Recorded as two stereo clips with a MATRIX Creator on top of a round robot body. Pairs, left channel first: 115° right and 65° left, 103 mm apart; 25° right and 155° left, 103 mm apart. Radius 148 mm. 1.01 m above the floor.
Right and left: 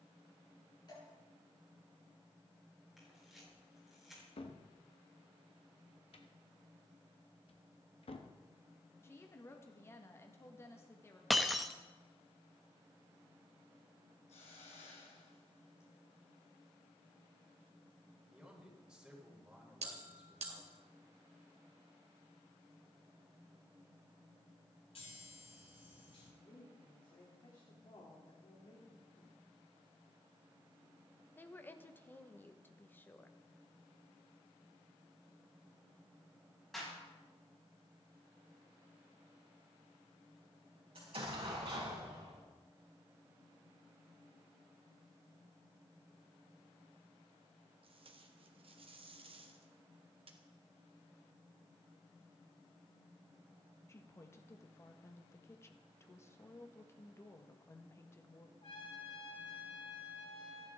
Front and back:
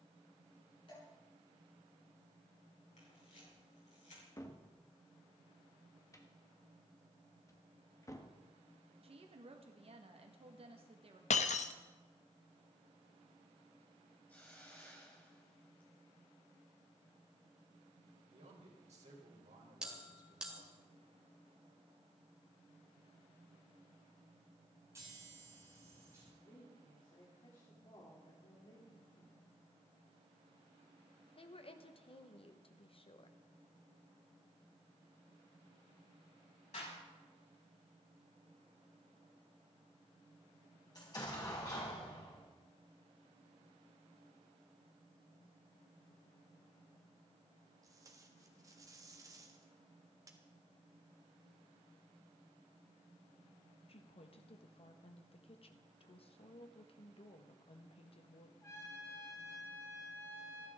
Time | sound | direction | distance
0.9 | dripping | 65° right | 6 m
3.0 | a camera shutter | 20° right | 6.5 m
4.4 | a cupboard door | 85° right | 1.4 m
9.0 | a woman speaking | straight behind | 1.6 m
11.3 | breaking glass | 25° right | 0.7 m
14.3 | a hiss | 100° right | 3 m
18.3 | a man speaking | 150° left | 4 m
19.8 | a bell | 75° left | 2 m
24.9 | a chime | 140° right | 8.5 m
26.4 | a woman speaking | 70° right | 3 m
31.4 | a woman speaking | 45° right | 1.4 m
36.7 | a clap | 25° right | 6.5 m
41.0 | an explosion | 30° left | 6 m
47.8 | tape being pulled | 100° left | 1.6 m
53.9 | a woman speaking | 50° right | 1.5 m
58.6 | a trumpet | 85° right | 6.5 m